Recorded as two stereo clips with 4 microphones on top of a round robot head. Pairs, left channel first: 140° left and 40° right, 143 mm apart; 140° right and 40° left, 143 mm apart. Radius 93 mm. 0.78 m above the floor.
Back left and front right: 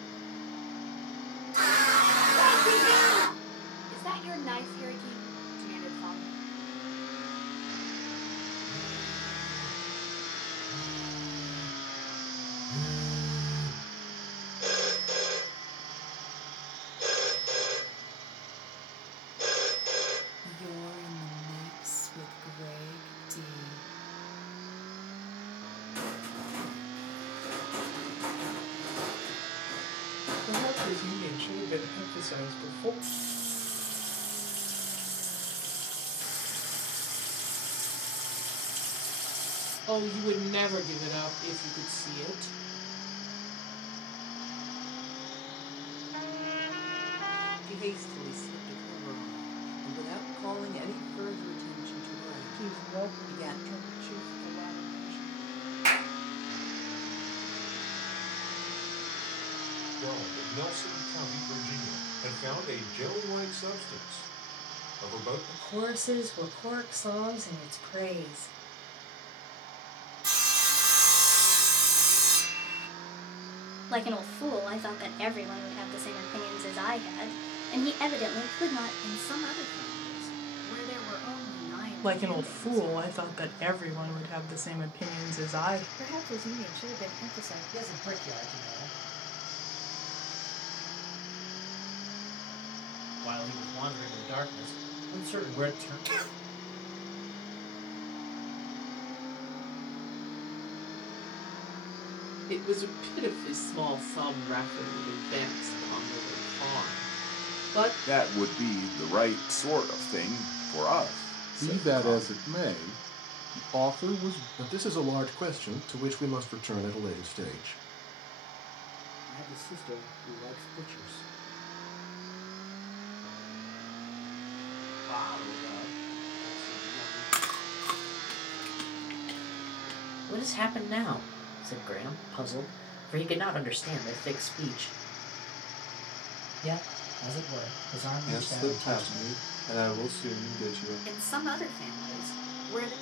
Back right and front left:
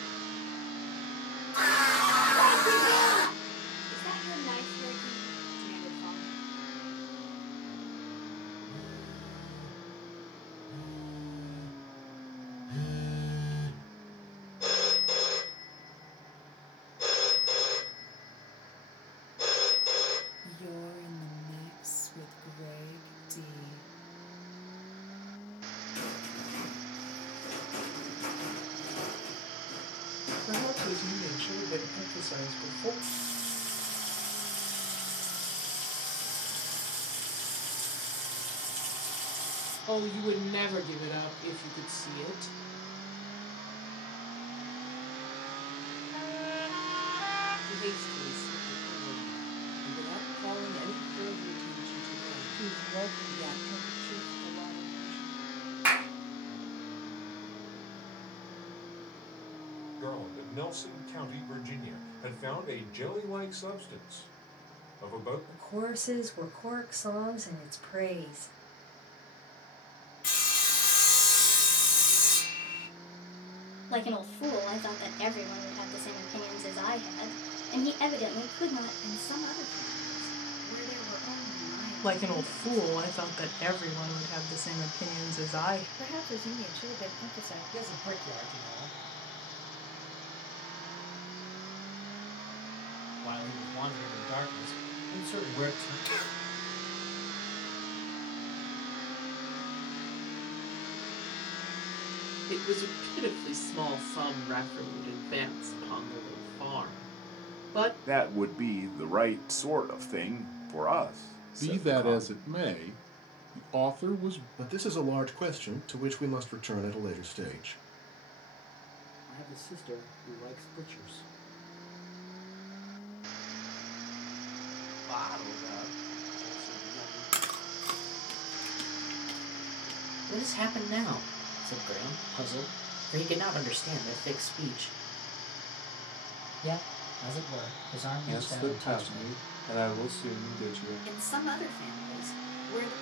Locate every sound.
1.5 s a scream: 35° right, 1.4 m; by 3.4 s 95° right, 1.3 m
3.9 s a woman speaking: 115° right, 1.2 m
8.7 s a phone buzzing: 155° right, 1.0 m
14.6 s a phone ringing: 70° right, 1.3 m
20.4 s a woman speaking: 120° right, 0.9 m
25.9 s a rattle: 115° right, 0.9 m
30.5 s a woman speaking: 10° right, 1.3 m
33.0 s a running tap: 5° right, 1.4 m
39.9 s a woman speaking: 85° right, 1.2 m
46.1 s a trumpet: 40° right, 1.4 m
47.7 s a woman speaking: 70° left, 0.9 m
52.5 s a woman speaking: straight ahead, 1.1 m
55.9 s a clap: 30° right, 1.1 m
60.0 s a man speaking: 70° right, 1.6 m
65.5 s a woman speaking: 10° right, 1.2 m
70.2 s sawing: 110° right, 0.8 m
73.9 s a woman speaking: 130° right, 1.0 m
79.0 s a woman speaking: 130° right, 0.9 m
82.0 s a woman speaking: 90° right, 0.7 m
86.0 s a woman speaking: 75° right, 0.9 m
87.7 s a man speaking: 15° right, 1.5 m
93.2 s a man speaking: 80° right, 1.5 m
96.0 s a cough: 90° right, 0.6 m
102.5 s a woman speaking: 15° right, 1.3 m
108.1 s a man speaking: 90° left, 0.6 m
111.6 s a man speaking: 15° left, 0.5 m
114.6 s a man speaking: 10° left, 0.8 m
119.3 s a man speaking: 85° right, 1.7 m
125.1 s a woman speaking: 130° left, 1.0 m
127.3 s chewing: 60° left, 0.7 m
130.3 s a man speaking: 60° left, 0.8 m
136.6 s a man speaking: 80° right, 1.8 m
138.3 s a man speaking: 175° right, 1.0 m
141.1 s a woman speaking: 145° right, 1.1 m